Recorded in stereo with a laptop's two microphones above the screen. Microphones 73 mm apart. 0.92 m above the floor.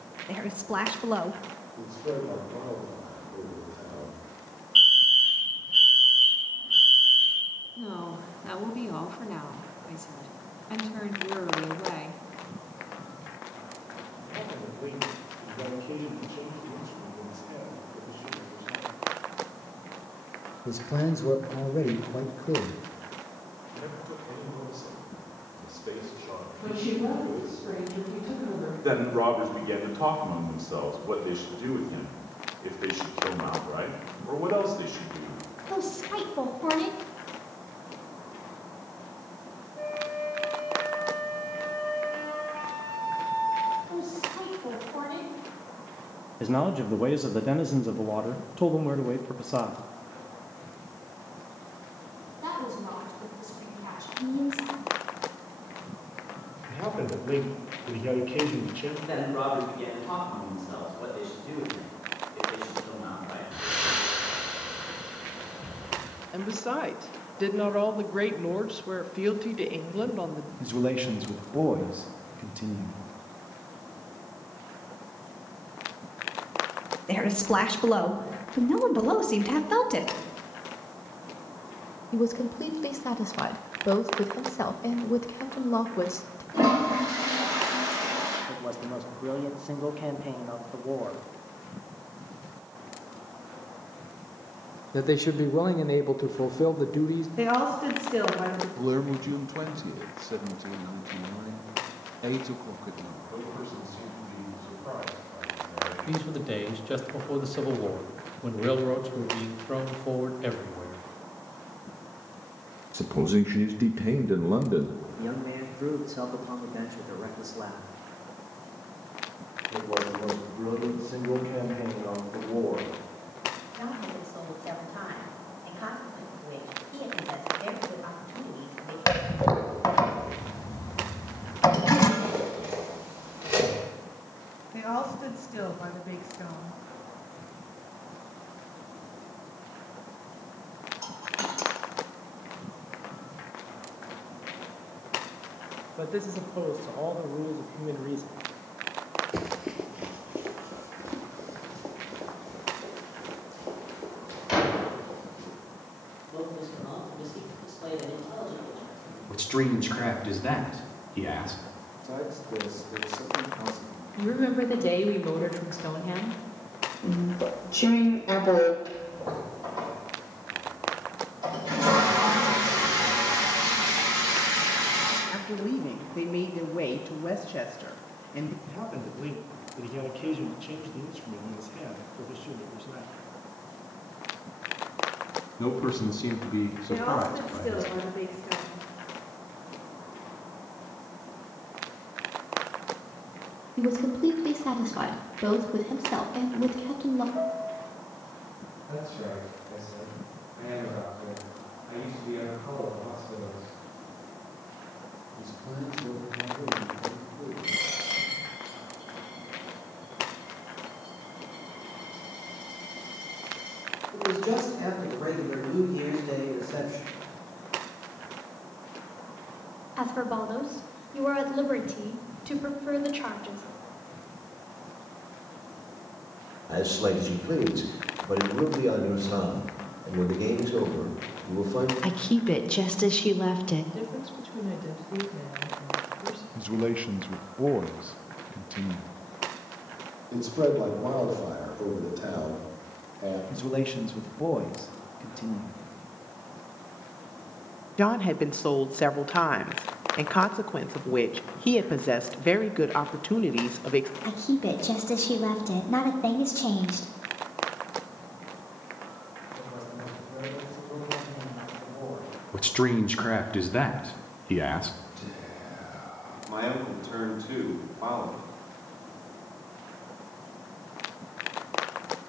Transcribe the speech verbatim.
They heard a splash below. No, that will be all for now, I said, and turned wearily away. His plans were already quite clear. But she left the stranger, he took her. Then robbers began to talk among themselves what they should do with him, if they should kill him outright, or what else they should do. Oh, spiteful hornet! Oh, spiteful hornet! His knowledge of the ways of the denizens of the water told him where to wait for Passat. That was robbed with the spring catch on the inside. It happened at late, that he had occasion to check. Then robbers began to talk among themselves what they should do with him, if they should kill him outright. And besides, did not all the great lords swear fealty to England on the... His relations with boys continued. They heard a splash below, but no one below seemed to have felt it. He was completely satisfied, both with himself and with Captain Lockwood's. It was the most brilliant single campaign of the war. That they should be willing and able to fulfill the duties. They all stood still by the... Palermo, June twentieth, seventeen ninety-nine, eight o'clock at night. No person seemed to be surprised by his narration. These were the days just before the Civil War, when railroads were being thrown forward everywhere. Supposing she is detained in London. The young man threw himself upon the bench with a reckless laugh. It was the most brilliant single campaign of the war. John had been sold several times, in consequence of which he had possessed very good opportunities of making... They all stood still by the big stone. But this is opposed to all the rules of human reason. Both Mister Monk and Miss Heath displayed an intelligent interest in it. What strange craft is that? He asked. Besides this, there was something else. You remember the day we motored from Stoneham? Mm, chewing apple. After leaving, they made their way to Westchester, and it happened at late that he had occasion to change the instrument in his head for his shoemaker's knife. No person seemed to be surprised by this. They all stood still by the big stone. He was completely satisfied, both with himself and with Captain Lock. That's right, I said. I am a doctor. I used to be on call at the hospitals. His plans were already quite clear. It was just after the regular New Year's Day reception. As for Baldos, you are at liberty to prefer the charges. As slight as you please, but it will be on your side. And when the game is over, you will find... I keep it just as she left it. The difference between identity of man and person. His relations with boys continued. It spread like wildfire over the town, and... His relations with boys continued. John had been sold several times, in consequence of which he had possessed very good opportunities of... Ex I keep it just as she left it. Not a thing has changed. It was the most brilliant single campaign of the war. What strange craft is that? He asked. My uncle turned to, following.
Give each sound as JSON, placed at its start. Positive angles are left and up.
{"t": 0.3, "sound": "a woman speaking", "side_deg": -20, "distance_m": 0.5}
{"t": 1.8, "sound": "a man speaking", "side_deg": -70, "distance_m": 2.5}
{"t": 4.8, "sound": "a fire alarm", "side_deg": -5, "distance_m": 2.5}
{"t": 7.8, "sound": "a woman speaking", "side_deg": 10, "distance_m": 1.5}
{"t": 14.2, "sound": "a man speaking", "side_deg": -50, "distance_m": 2.5}
{"t": 20.6, "sound": "a man speaking", "side_deg": 40, "distance_m": 0.8}
{"t": 23.7, "sound": "a man speaking", "side_deg": -75, "distance_m": 3.0}
{"t": 26.6, "sound": "a woman speaking", "side_deg": -25, "distance_m": 5.0}
{"t": 28.8, "sound": "a man speaking", "side_deg": -70, "distance_m": 2.0}
{"t": 35.7, "sound": "a woman speaking", "side_deg": 5, "distance_m": 1.0}
{"t": 39.8, "sound": "a flute", "side_deg": -5, "distance_m": 3.0}
{"t": 43.9, "sound": "a woman speaking", "side_deg": -80, "distance_m": 4.5}
{"t": 46.4, "sound": "a man speaking", "side_deg": -5, "distance_m": 0.6}
{"t": 52.4, "sound": "a woman speaking", "side_deg": -65, "distance_m": 6.5}
{"t": 56.7, "sound": "a man speaking", "side_deg": -20, "distance_m": 2.0}
{"t": 59.1, "sound": "a man speaking", "side_deg": 0, "distance_m": 3.0}
{"t": 63.5, "sound": "breathing", "side_deg": -15, "distance_m": 1.6}
{"t": 66.3, "sound": "a woman speaking", "side_deg": -10, "distance_m": 0.8}
{"t": 70.6, "sound": "a man speaking", "side_deg": -20, "distance_m": 1.0}
{"t": 77.1, "sound": "a woman speaking", "side_deg": 15, "distance_m": 0.7}
{"t": 82.1, "sound": "a woman speaking", "side_deg": 40, "distance_m": 0.7}
{"t": 86.5, "sound": "a toilet flushing", "side_deg": -50, "distance_m": 3.0}
{"t": 88.5, "sound": "a man speaking", "side_deg": -15, "distance_m": 0.9}
{"t": 94.9, "sound": "a man speaking", "side_deg": 55, "distance_m": 0.6}
{"t": 97.4, "sound": "a woman speaking", "side_deg": -20, "distance_m": 1.4}
{"t": 98.8, "sound": "a man speaking", "side_deg": -55, "distance_m": 0.7}
{"t": 103.3, "sound": "a man speaking", "side_deg": -50, "distance_m": 3.5}
{"t": 106.1, "sound": "a man speaking", "side_deg": 0, "distance_m": 1.4}
{"t": 112.9, "sound": "a man speaking", "side_deg": -35, "distance_m": 0.7}
{"t": 115.2, "sound": "a man speaking", "side_deg": -50, "distance_m": 1.5}
{"t": 119.7, "sound": "a man speaking", "side_deg": -55, "distance_m": 3.5}
{"t": 123.8, "sound": "a woman speaking", "side_deg": -45, "distance_m": 3.5}
{"t": 129.1, "sound": "a toilet flushing", "side_deg": 50, "distance_m": 1.2}
{"t": 132.2, "sound": "cutlery clinking", "side_deg": -35, "distance_m": 1.6}
{"t": 134.7, "sound": "a woman speaking", "side_deg": 40, "distance_m": 1.0}
{"t": 141.0, "sound": "a dropped coin", "side_deg": -45, "distance_m": 1.8}
{"t": 146.0, "sound": "a man speaking", "side_deg": -30, "distance_m": 0.7}
{"t": 149.3, "sound": "running footsteps", "side_deg": 5, "distance_m": 0.9}
{"t": 154.5, "sound": "a gunshot", "side_deg": -5, "distance_m": 4.0}
{"t": 156.3, "sound": "a man speaking", "side_deg": -5, "distance_m": 3.0}
{"t": 159.3, "sound": "a man speaking", "side_deg": 20, "distance_m": 1.2}
{"t": 162.0, "sound": "a man speaking", "side_deg": -55, "distance_m": 2.5}
{"t": 164.2, "sound": "a woman speaking", "side_deg": 35, "distance_m": 0.9}
{"t": 167.0, "sound": "chewing", "side_deg": 45, "distance_m": 0.6}
{"t": 168.8, "sound": "a toilet flushing", "side_deg": -85, "distance_m": 6.0}
{"t": 175.3, "sound": "a woman speaking", "side_deg": 30, "distance_m": 0.6}
{"t": 178.6, "sound": "a man speaking", "side_deg": -10, "distance_m": 3.0}
{"t": 185.6, "sound": "a man speaking", "side_deg": 55, "distance_m": 1.2}
{"t": 186.9, "sound": "a woman speaking", "side_deg": 35, "distance_m": 1.0}
{"t": 193.8, "sound": "a woman speaking", "side_deg": -15, "distance_m": 1.1}
{"t": 197.3, "sound": "a piano", "side_deg": -50, "distance_m": 0.7}
{"t": 198.9, "sound": "a man speaking", "side_deg": -50, "distance_m": 5.5}
{"t": 205.4, "sound": "a man speaking", "side_deg": -55, "distance_m": 3.0}
{"t": 207.6, "sound": "a dropped coin", "side_deg": -15, "distance_m": 2.5}
{"t": 214.1, "sound": "a man speaking", "side_deg": -50, "distance_m": 3.5}
{"t": 220.0, "sound": "a woman speaking", "side_deg": -15, "distance_m": 1.8}
{"t": 226.7, "sound": "a man speaking", "side_deg": -60, "distance_m": 2.5}
{"t": 232.0, "sound": "a woman speaking", "side_deg": 15, "distance_m": 0.8}
{"t": 233.9, "sound": "a woman speaking", "side_deg": -10, "distance_m": 3.5}
{"t": 236.6, "sound": "a man speaking", "side_deg": -20, "distance_m": 0.5}
{"t": 240.3, "sound": "a man speaking", "side_deg": -65, "distance_m": 2.0}
{"t": 243.5, "sound": "a man speaking", "side_deg": 15, "distance_m": 0.7}
{"t": 248.0, "sound": "a woman speaking", "side_deg": 20, "distance_m": 0.6}
{"t": 254.2, "sound": "a woman speaking", "side_deg": 35, "distance_m": 0.8}
{"t": 259.6, "sound": "a man speaking", "side_deg": -85, "distance_m": 6.0}
{"t": 262.5, "sound": "a man speaking", "side_deg": 20, "distance_m": 0.7}
{"t": 265.2, "sound": "whispering", "side_deg": 5, "distance_m": 3.5}
{"t": 266.5, "sound": "a man speaking", "side_deg": -60, "distance_m": 2.5}